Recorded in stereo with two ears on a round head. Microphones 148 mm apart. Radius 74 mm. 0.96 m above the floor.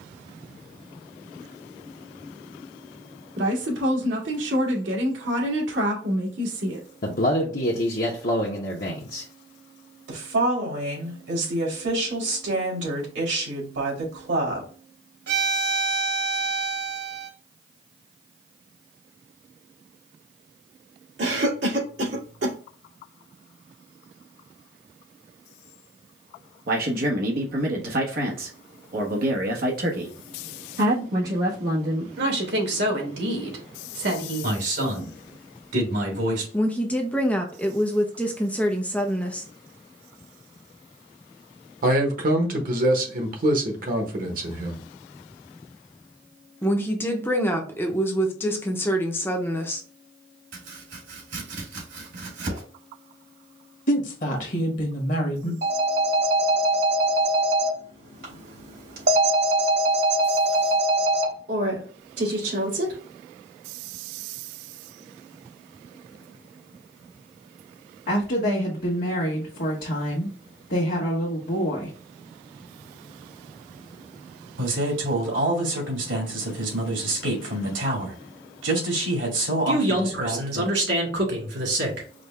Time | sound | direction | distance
3.4 | a woman speaking | 80° right | 1.9 m
7.0 | a man speaking | 55° left (ahead or behind) | 0.7 m
10.1 | a woman speaking | 80° right | 2.5 m
15.3 | a violin | 65° right (ahead or behind) | 1.5 m
21.2 | a cough | 75° right (ahead or behind) | 2 m
26.7 | a man speaking | 55° right (ahead or behind) | 0.9 m
30.8 | a woman speaking | 65° right (ahead or behind) | 1.1 m
32.2 | a woman speaking | 70° right (ahead or behind) | 1.6 m
34.4 | a man speaking | 75° right (ahead or behind) | 3 m
36.5 | a woman speaking | 10° left (ahead or behind) | 0.5 m
41.8 | a man speaking | 50° right (ahead or behind) | 1.0 m
46.6 | a woman speaking | 15° left (ahead or behind) | 0.8 m
50.5 | chopping | 80° right | 3 m
53.9 | a woman speaking | 50° left (ahead or behind) | 1.2 m
55.6 | a phone ringing | 70° right (ahead or behind) | 2.5 m
61.5 | a woman speaking | 75° right (ahead or behind) | 2.5 m
68.1 | a woman speaking | 60° left (ahead or behind) | 1.2 m
74.6 | a man speaking | 80° right | 2 m
79.7 | a man speaking | 75° right (ahead or behind) | 2 m